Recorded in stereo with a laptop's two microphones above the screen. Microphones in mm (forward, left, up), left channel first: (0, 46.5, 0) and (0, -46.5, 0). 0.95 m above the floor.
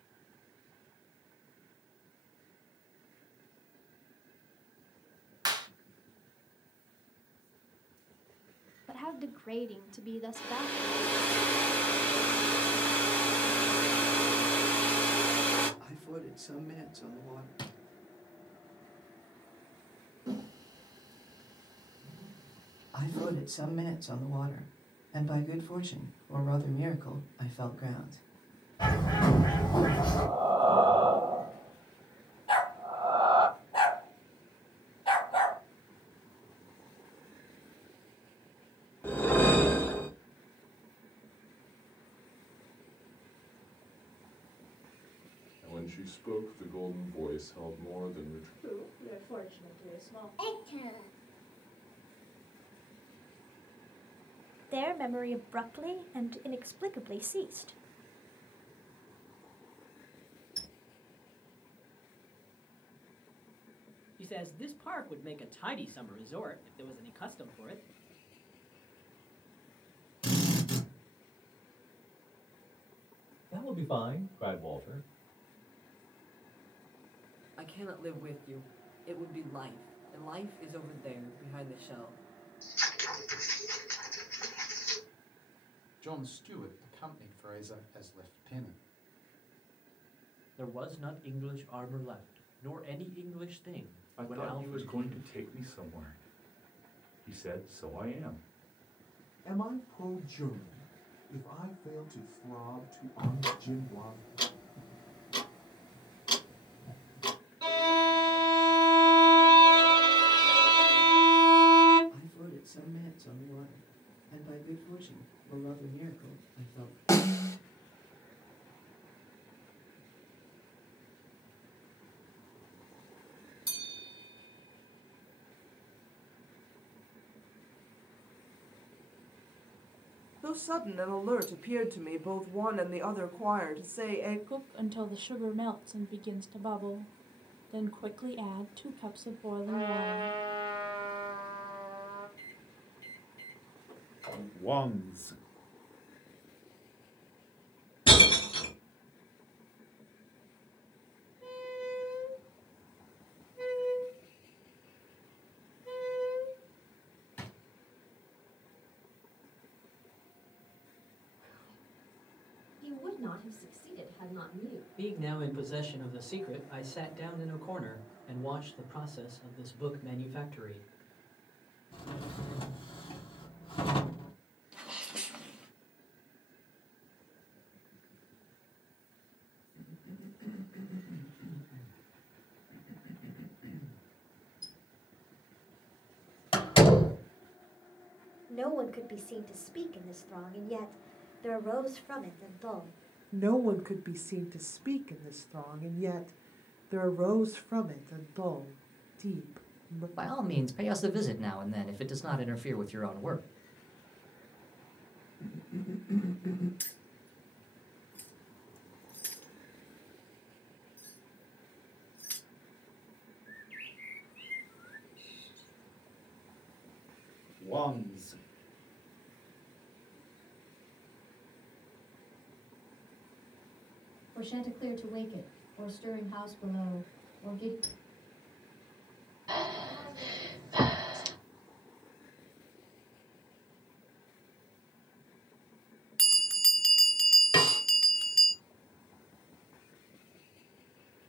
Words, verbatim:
But how degrading to be thus baffled. I floated some minutes on the water. I floated some minutes on the water, and by good fortune, or rather miracle, I felt ground. When she spoke, the golden voice held more than the truth. We are fortunately small. There, memory abruptly and inexplicably ceased. He says this park would make a tidy summer resort if there was any custom for it. That will be fine, cried Walter. I cannot live with you. It would be life, and life is over there, behind the shell. John Stewart accompanied Fraser as lieutenant. There was not English armor left, nor any English thing. I thought Alfred he was going to take me somewhere. He said, so I am. Am I pro-German if I fail to throb to honor Jim Blanc? Some minutes on the water, and by good fortune, or rather miracle, I felt. Though sudden and alert appeared to me both one and the other choir to say a cook until the sugar melts and begins to bubble, then quickly add two cups of boiling water. Ones. He would not have succeeded had not Mew. Being now in possession of the secret, I sat down in a corner and watched the process of this book manufactory. No one could be seen to speak in this throng, and yet there arose from it a dull. No one could be seen to speak in this throng, and yet there arose from it a dull, deep. By all means, pay us a visit now and then, if it does not interfere with your own work. Ones. For Chanticleer to wake it, or stirring house below, or get...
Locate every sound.
5.5 s a clap: 45° right (ahead or behind), 0.7 m
8.9 s a woman speaking: 5° left (ahead or behind), 0.8 m
10.3 s a hair dryer: 15° left (ahead or behind), 0.8 m
15.8 s a man speaking: centre (ahead or behind), 1.3 m
17.6 s a drawer: 50° left (ahead or behind), 0.6 m
20.3 s a whoosh: 40° right (ahead or behind), 0.6 m
22.9 s a man speaking: 55° left (ahead or behind), 2.5 m
28.8 s a bird: 55° left (ahead or behind), 2.5 m
30.2 s breathing: 60° right (ahead or behind), 0.7 m
32.5 s a dog barking: 75° left (ahead or behind), 2.5 m
39.0 s a whoosh: 20° left (ahead or behind), 0.9 m
45.6 s a man speaking: 35° left (ahead or behind), 1.3 m
48.6 s a woman speaking: 50° left (ahead or behind), 1.6 m
50.4 s a child speaking: 75° left (ahead or behind), 0.5 m
54.7 s a woman speaking: 20° right (ahead or behind), 0.7 m
60.6 s a squeak: 10° left (ahead or behind), 0.5 m
64.2 s a man speaking: 15° left (ahead or behind), 0.9 m
70.2 s a drill: 70° left (ahead or behind), 1.4 m
73.5 s a man speaking: 65° left (ahead or behind), 2.5 m
77.6 s a man speaking: 15° right (ahead or behind), 0.8 m
82.6 s scissors: 25° left (ahead or behind), 1.7 m
86.0 s a man speaking: 65° right (ahead or behind), 1.6 m
90.6 s a man speaking: 10° right (ahead or behind), 0.8 m
94.2 s a man speaking: 15° right (ahead or behind), 1.2 m
99.5 s a man speaking: 50° left (ahead or behind), 0.8 m
103.2 s ticking: 55° left (ahead or behind), 1.7 m
107.6 s a violin: 50° right (ahead or behind), 1.1 m
112.1 s a man speaking: 65° left (ahead or behind), 1.8 m
117.1 s a snare drum: 35° left (ahead or behind), 0.8 m
123.7 s a bell: 70° right (ahead or behind), 1.9 m
130.4 s a woman speaking: 20° right (ahead or behind), 0.7 m
134.5 s a woman speaking: 55° right (ahead or behind), 0.6 m
139.7 s a trumpet: 60° right (ahead or behind), 1.1 m
142.4 s a microwave: 40° left (ahead or behind), 2.5 m
144.6 s a man speaking: 25° left (ahead or behind), 0.5 m
148.1 s breaking glass: 70° left (ahead or behind), 2.5 m
151.4 s a squeak: 10° right (ahead or behind), 1.0 m
157.4 s a drawer: 20° left (ahead or behind), 1.8 m
161.4 s whispering: 60° right (ahead or behind), 2 m
162.8 s a woman speaking: 75° left (ahead or behind), 2.5 m
165.0 s a man speaking: 20° left (ahead or behind), 1.5 m
171.9 s a drawer: 70° left (ahead or behind), 0.9 m
174.7 s a sneeze: 10° right (ahead or behind), 0.9 m
179.7 s a cough: 45° left (ahead or behind), 2.5 m
184.6 s a squeak: 65° right (ahead or behind), 1.5 m
186.5 s a door slam: 90° left, 2.5 m
188.5 s a woman speaking: 10° left (ahead or behind), 1.4 m
193.3 s a woman speaking: 25° right (ahead or behind), 0.8 m
200.2 s a man speaking: centre (ahead or behind), 0.8 m
205.4 s a cough: 40° left (ahead or behind), 0.6 m
206.8 s keys jangling: 20° left (ahead or behind), 0.7 m
213.5 s a bird: 20° left (ahead or behind), 0.7 m
217.6 s a man speaking: 45° left (ahead or behind), 1.8 m
224.3 s a woman speaking: 60° left (ahead or behind), 2.5 m
227.8 s a squeak: 20° right (ahead or behind), 0.6 m
229.5 s breathing: 50° right (ahead or behind), 1.0 m
236.2 s a bell: 5° left (ahead or behind), 1.1 m
237.5 s a snare drum: 55° left (ahead or behind), 1.5 m